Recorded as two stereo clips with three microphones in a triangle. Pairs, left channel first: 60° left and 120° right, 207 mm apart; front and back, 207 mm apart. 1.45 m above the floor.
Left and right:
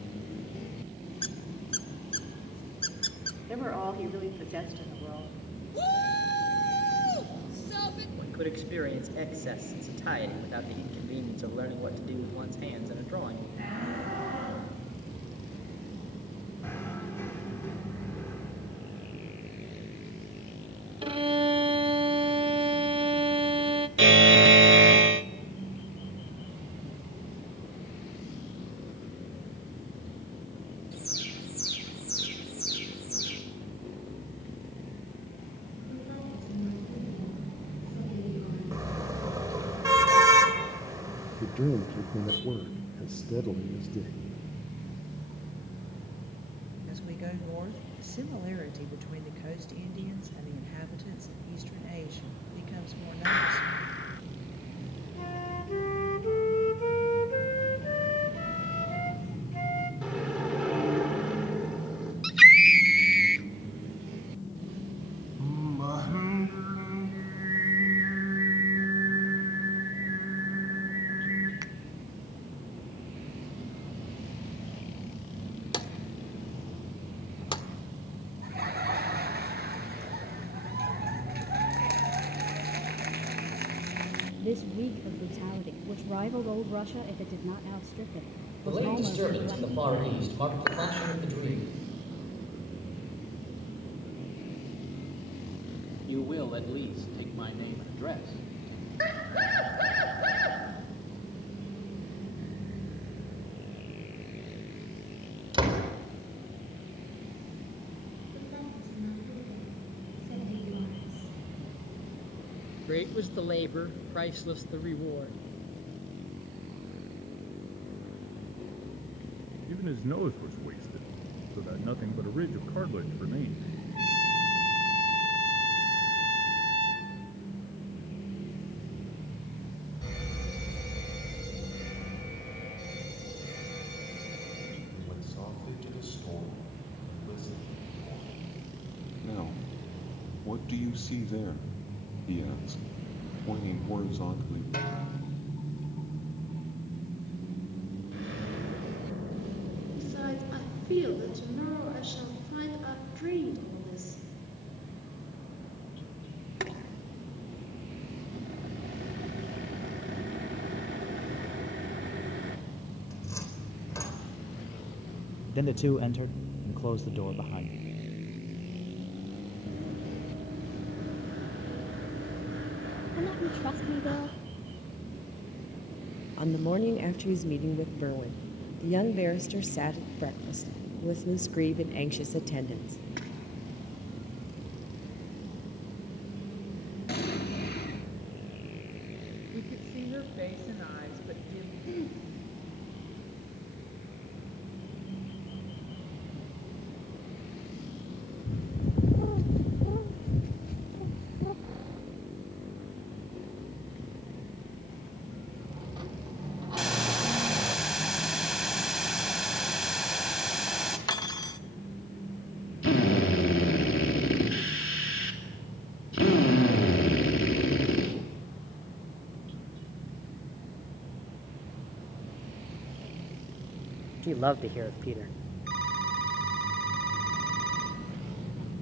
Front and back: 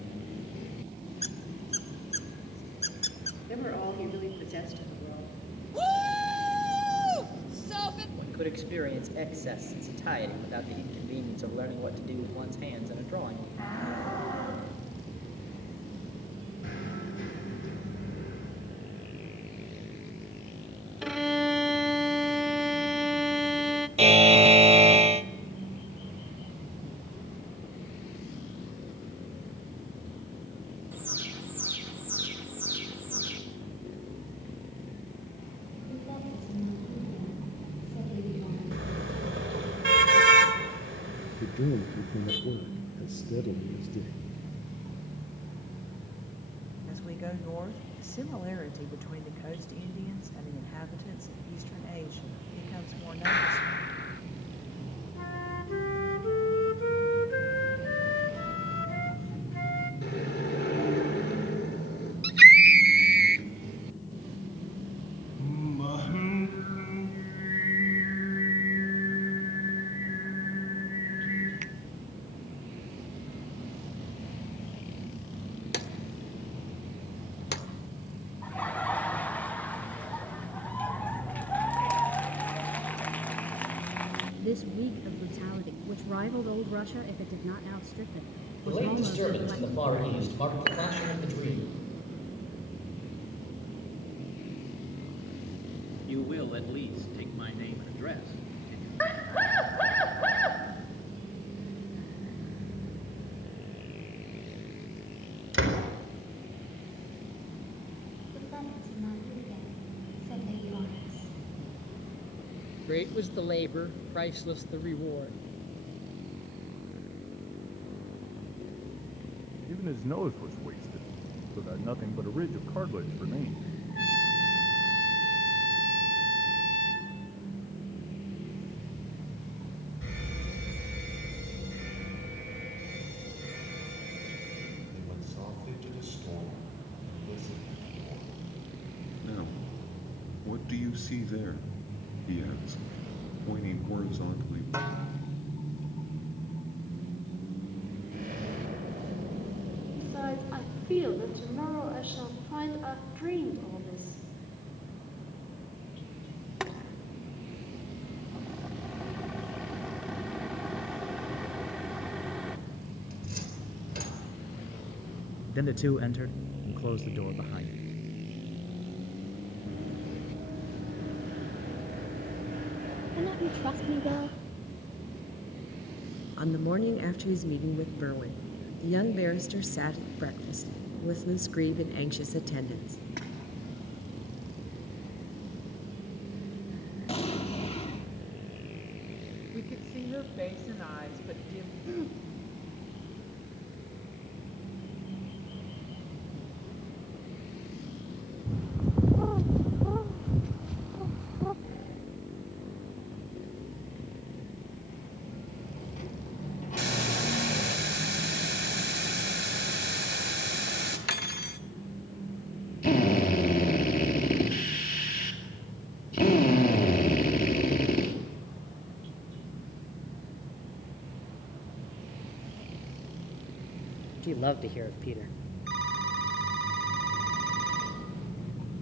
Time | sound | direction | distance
1.2 | a squeak | 20° left | 0.8 m
3.5 | a woman speaking | 35° right | 4 m
5.7 | a shout | 95° left | 1.6 m
8.2 | a man speaking | 140° right | 2.5 m
13.6 | a shout | 75° right | 10 m
16.6 | knocking | 20° right | 2.5 m
21.0 | a violin | 95° right | 0.7 m
24.0 | a buzzer | 125° right | 0.8 m
30.9 | an alarm | 100° left | 3 m
35.9 | a woman speaking | 60° left | 9 m
38.7 | a car horn | 165° left | 3 m
41.4 | a man speaking | 25° right | 1.3 m
46.9 | a woman speaking | 80° right | 1.9 m
53.2 | a gunshot | 35° left | 0.7 m
55.1 | a flute | 5° left | 1.6 m
60.0 | a whoosh | 35° right | 5.5 m
62.2 | a scream | 150° left | 0.6 m
65.4 | singing | 50° right | 2.5 m
71.6 | a finger snap | 175° right | 0.6 m
75.7 | a drawer | straight ahead | 1.5 m
78.4 | laughter | 80° right | 1.1 m
84.4 | a woman speaking | 175° right | 0.7 m
88.7 | a man speaking | 55° right | 8 m
90.7 | dishes clattering | 135° left | 1.9 m
96.1 | a man speaking | 10° right | 2.5 m
99.0 | a scream | 80° right | 4.5 m
105.5 | a door slam | 175° left | 4.5 m
108.3 | a woman speaking | 85° right | 7.5 m
112.9 | a woman speaking | 35° left | 0.5 m
119.7 | a man speaking | 105° right | 0.6 m
124.0 | a trumpet | straight behind | 2.5 m
130.0 | an alarm | 10° right | 9 m
134.9 | a man speaking | 125° left | 8 m
139.2 | a man speaking | 5° right | 2 m
144.7 | a snare drum | 105° left | 4.5 m
148.1 | an explosion | 135° right | 6 m
150.0 | a woman speaking | 100° right | 4 m
156.6 | boiling | 95° right | 2.5 m
163.1 | a cupboard door | 135° left | 4.5 m
165.6 | a man speaking | straight ahead | 0.5 m
169.7 | running footsteps | 155° right | 8 m
173.2 | a woman speaking | 115° left | 0.5 m
176.4 | a woman speaking | 5° left | 1.0 m
183.2 | a splash | 145° right | 4 m
187.1 | an explosion | 55° left | 1.3 m
189.5 | a woman speaking | 90° right | 1.9 m
191.8 | throat clearing | 105° left | 2.5 m
198.5 | a bird | 95° left | 0.5 m
201.6 | a sliding door | 50° right | 1.2 m
206.8 | a hiss | 150° left | 3 m
211.1 | cutlery clinking | 5° right | 0.9 m
212.8 | a drill | 45° left | 3 m
224.2 | a man speaking | 40° right | 0.5 m
225.7 | a phone ringing | 150° right | 1.6 m